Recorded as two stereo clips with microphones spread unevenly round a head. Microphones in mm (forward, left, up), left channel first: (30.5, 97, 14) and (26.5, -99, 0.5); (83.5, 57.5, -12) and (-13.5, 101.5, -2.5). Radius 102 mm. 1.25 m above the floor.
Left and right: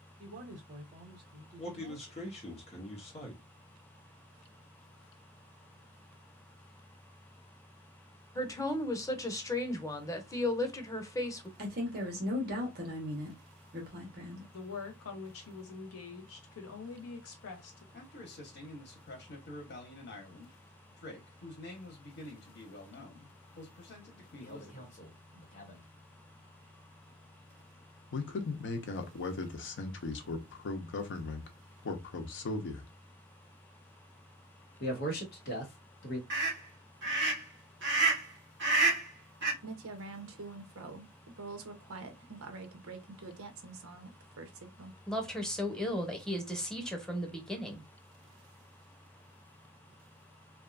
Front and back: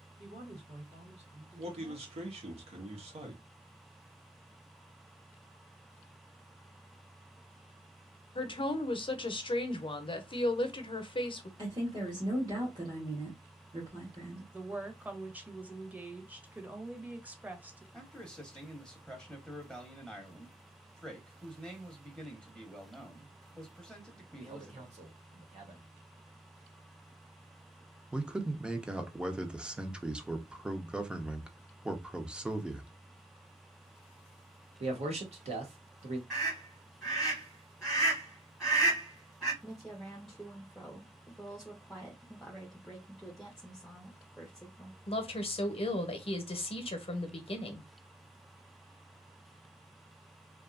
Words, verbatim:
What illustrations can you cite? Her tone was such a strange one that Theo lifted her face with... I think there is no doubt that I mean it, replied Brandon. The work on which he was engaged could only be expressed. After assisting in the suppression of the rebellion in Ireland, Drake, whose name was beginning to be well known, was presented to Queen Elizabeth. Council in heaven. We couldn't make out whether the sentries were pro-government or pro-Soviet. We have worshipped death. The re- Mitya ran to and fro. The girls were quiet and got ready to break into a dancing song at the first signal. Loved her so ill that he has deceived her from the beginning.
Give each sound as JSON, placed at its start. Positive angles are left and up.
{"t": 0.2, "sound": "a woman speaking", "azimuth_deg": -150, "distance_m": 1.3}
{"t": 1.6, "sound": "a man speaking", "azimuth_deg": 150, "distance_m": 0.9}
{"t": 8.3, "sound": "a woman speaking", "azimuth_deg": 15, "distance_m": 0.7}
{"t": 11.6, "sound": "a woman speaking", "azimuth_deg": -135, "distance_m": 1.0}
{"t": 14.5, "sound": "a woman speaking", "azimuth_deg": 80, "distance_m": 0.9}
{"t": 17.9, "sound": "a man speaking", "azimuth_deg": 65, "distance_m": 0.9}
{"t": 24.4, "sound": "a man speaking", "azimuth_deg": 150, "distance_m": 1.2}
{"t": 28.1, "sound": "a man speaking", "azimuth_deg": 70, "distance_m": 0.6}
{"t": 34.8, "sound": "a man speaking", "azimuth_deg": 135, "distance_m": 1.0}
{"t": 36.3, "sound": "a scream", "azimuth_deg": -115, "distance_m": 1.3}
{"t": 39.6, "sound": "a woman speaking", "azimuth_deg": -115, "distance_m": 0.7}
{"t": 45.1, "sound": "a woman speaking", "azimuth_deg": 0, "distance_m": 0.8}